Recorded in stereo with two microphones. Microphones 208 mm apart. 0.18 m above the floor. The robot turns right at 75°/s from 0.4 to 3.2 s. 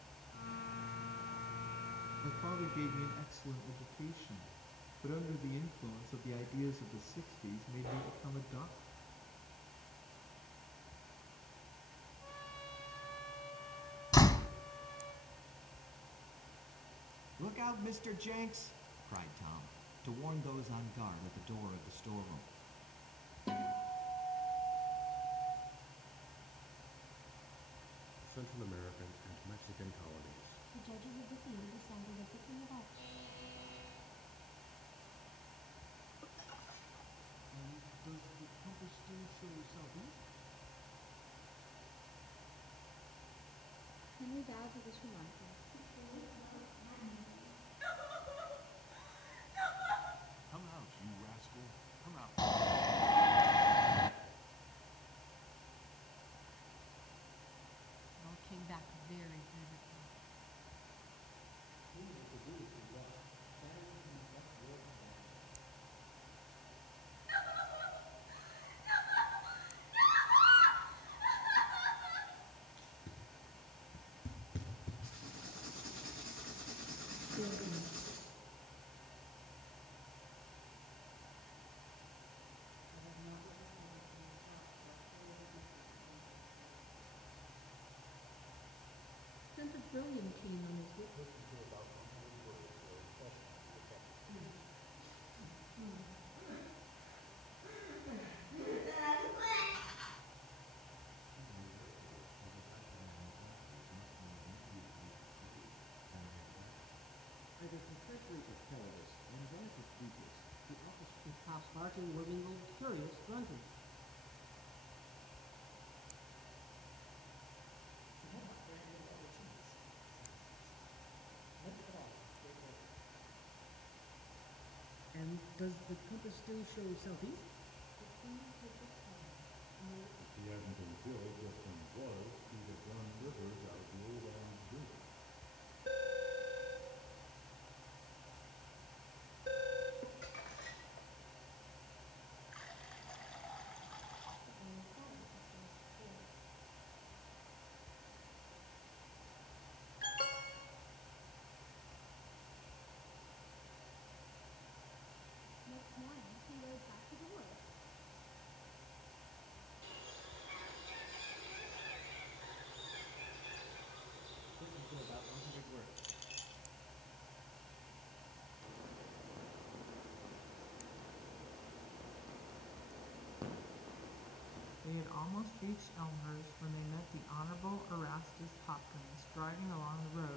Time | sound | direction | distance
2.2 | a man speaking | 45° right | 1.7 m
7.8 | knocking | 50° right (ahead or behind) | 9 m
12.2 | a trumpet | 5° left (ahead or behind) | 4 m
14.1 | a door slam | 15° left (ahead or behind) | 0.7 m
17.4 | a man speaking | 35° right (ahead or behind) | 1.2 m
23.5 | a guitar | centre (ahead or behind) | 4 m
28.2 | a man speaking | 10° left (ahead or behind) | 1.8 m
30.7 | a woman speaking | 25° left (ahead or behind) | 1.5 m
32.9 | a buzzer | 60° left (ahead or behind) | 9 m
36.2 | crumpling | 10° left (ahead or behind) | 2.5 m
37.5 | a man speaking | 20° right (ahead or behind) | 1.8 m
44.2 | a woman speaking | 20° left (ahead or behind) | 2.5 m
45.7 | a woman speaking | 55° left (ahead or behind) | 6.5 m
47.8 | a scream | 5° right (ahead or behind) | 3 m
50.5 | a man speaking | centre (ahead or behind) | 1.0 m
52.4 | a shout | 20° left (ahead or behind) | 1.0 m
58.2 | a woman speaking | 5° left (ahead or behind) | 1.2 m
61.9 | a man speaking | 40° left (ahead or behind) | 6 m
67.3 | a scream | 50° left (ahead or behind) | 2.5 m
72.8 | tape being pulled | 60° left (ahead or behind) | 4.5 m
75.0 | writing | 75° right (ahead or behind) | 9.5 m
77.2 | a woman speaking | 30° right (ahead or behind) | 7.5 m
82.9 | a woman speaking | 60° right (ahead or behind) | 5.5 m
89.6 | a woman speaking | 55° left (ahead or behind) | 2.5 m
91.2 | a man speaking | 30° right (ahead or behind) | 7 m
94.3 | crying | 50° right (ahead or behind) | 8.5 m
99.7 | dishes clattering | 5° left (ahead or behind) | 1.4 m
101.4 | a man speaking | 65° right (ahead or behind) | 7.5 m
107.6 | a man speaking | 50° left (ahead or behind) | 2 m
111.2 | a man speaking | 25° right (ahead or behind) | 1.8 m
118.2 | a man speaking | 35° left (ahead or behind) | 5.5 m
125.1 | a man speaking | 55° left (ahead or behind) | 2.5 m
128.0 | a woman speaking | 10° right (ahead or behind) | 4.5 m
130.2 | a man speaking | 50° right (ahead or behind) | 4.5 m
135.9 | a phone ringing | 60° right (ahead or behind) | 1.8 m
140.0 | crumpling | 60° left (ahead or behind) | 3.5 m
142.5 | a running tap | 5° left (ahead or behind) | 1.7 m
144.5 | a woman speaking | 30° right (ahead or behind) | 6 m
150.0 | an alarm | 40° left (ahead or behind) | 2.0 m
155.7 | a woman speaking | 20° left (ahead or behind) | 1.7 m
159.8 | a bird | 70° right (ahead or behind) | 3.5 m
164.6 | a man speaking | 55° right (ahead or behind) | 4 m
166.0 | a clink | 30° left (ahead or behind) | 1.5 m
168.6 | a pop | 15° right (ahead or behind) | 9 m
174.8 | a woman speaking | 15° left (ahead or behind) | 1.8 m